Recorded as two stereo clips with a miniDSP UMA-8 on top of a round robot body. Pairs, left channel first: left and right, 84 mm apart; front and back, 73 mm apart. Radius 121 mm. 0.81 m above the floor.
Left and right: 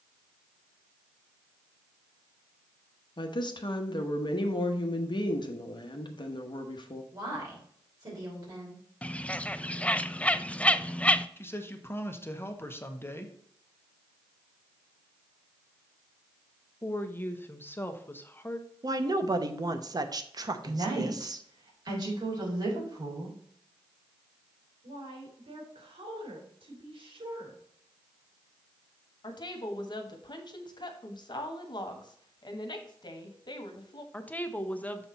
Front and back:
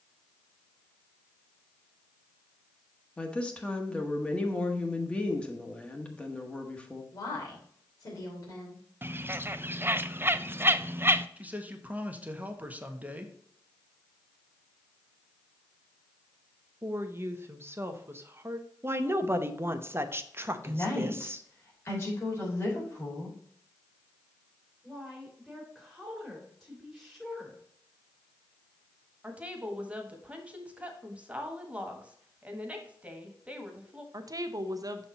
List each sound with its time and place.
3.2 s a woman speaking: 75° left, 1.1 m
7.1 s a woman speaking: 45° right, 3 m
9.0 s a bird: 155° left, 0.5 m
11.4 s a man speaking: 130° left, 1.2 m
16.8 s a woman speaking: 145° left, 1.0 m
18.8 s a woman speaking: 125° right, 0.9 m
20.6 s a woman speaking: 55° right, 4 m
24.8 s a woman speaking: 90° right, 3 m
29.2 s a woman speaking: 110° left, 1.4 m
34.1 s a woman speaking: 160° left, 0.9 m